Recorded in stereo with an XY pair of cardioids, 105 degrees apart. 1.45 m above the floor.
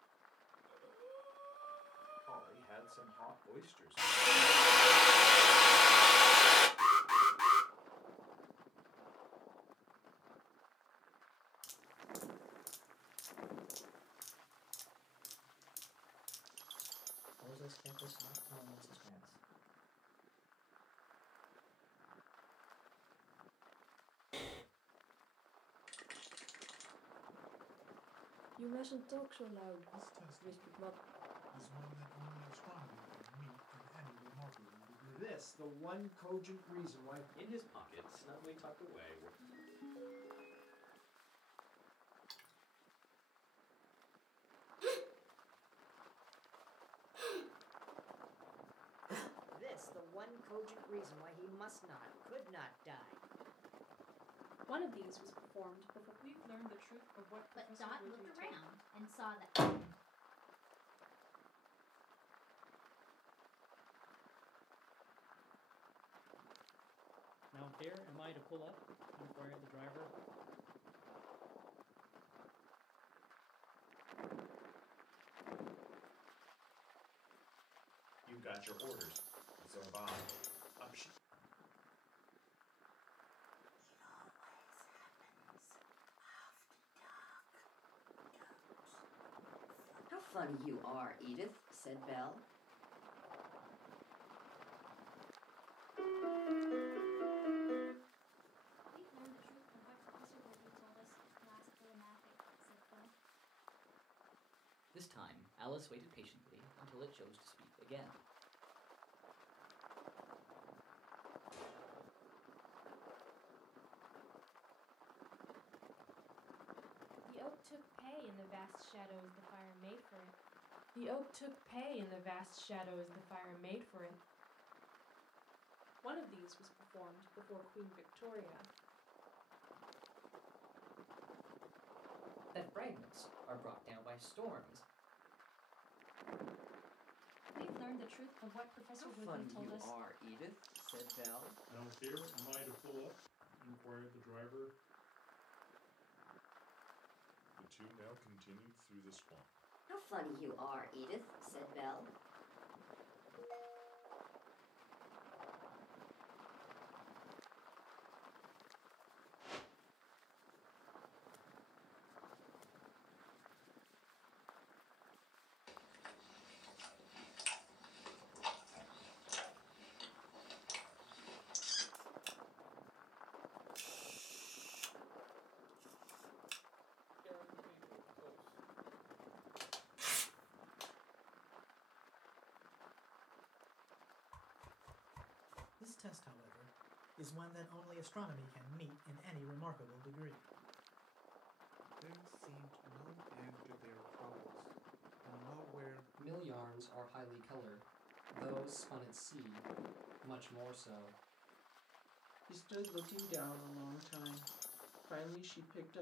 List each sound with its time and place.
0.5 s breathing: 60° right, 1.1 m
2.3 s a man speaking: 30° left, 0.8 m
4.0 s a drill: 40° left, 0.5 m
6.8 s an alarm: 55° left, 1.1 m
11.6 s dripping: 10° left, 0.6 m
17.4 s a man speaking: 25° left, 0.9 m
24.3 s breathing: straight ahead, 0.5 m
25.9 s a rattle: 15° left, 0.7 m
28.6 s a woman speaking: 60° right, 0.5 m
29.9 s a man speaking: straight ahead, 0.8 m
35.1 s a woman speaking: 45° left, 1.4 m
37.4 s a man speaking: 55° left, 1.0 m
39.4 s a ringtone: 15° left, 0.9 m
42.3 s a splash: 20° right, 0.7 m
44.8 s a gasp: 70° right, 1.0 m
49.5 s a woman speaking: 20° right, 0.6 m
54.7 s a woman speaking: 65° left, 0.9 m
56.2 s a woman speaking: 50° left, 1.2 m
57.6 s a woman speaking: 70° left, 0.6 m
59.5 s a door slam: 40° left, 0.7 m
67.5 s a man speaking: 50° left, 0.6 m
78.3 s a man speaking: 40° left, 1.0 m
80.1 s a gunshot: 45° left, 1.2 m
83.8 s whispering: 65° left, 0.9 m
90.1 s a woman speaking: 60° left, 0.9 m
96.0 s a piano: 15° left, 0.8 m
98.9 s a woman speaking: 60° left, 1.3 m
104.9 s a man speaking: 30° right, 0.7 m
111.5 s a gunshot: 55° left, 1.0 m
117.3 s a woman speaking: 15° right, 0.8 m
121.0 s a woman speaking: 25° left, 0.9 m
126.0 s a woman speaking: 30° left, 0.9 m
132.5 s a man speaking: 60° right, 1.0 m
137.6 s a woman speaking: 50° left, 1.4 m
139.0 s a woman speaking: 70° left, 0.7 m
141.7 s a man speaking: 70° left, 1.1 m
147.6 s a man speaking: 5° right, 0.7 m
149.9 s a woman speaking: 60° left, 1.1 m
153.4 s a ringtone: 55° left, 1.2 m
159.4 s a whoosh: straight ahead, 0.5 m
165.7 s chewing: 45° left, 1.4 m
171.9 s a camera shutter: 35° right, 0.6 m
177.2 s tearing paper: 40° right, 0.8 m
179.6 s a crack: 50° left, 1.3 m
184.3 s a whoosh: 10° left, 0.7 m
185.8 s a man speaking: straight ahead, 0.7 m
192.0 s a man speaking: 35° right, 0.6 m
196.2 s a man speaking: 65° right, 1.1 m
202.5 s a woman speaking: 60° left, 0.7 m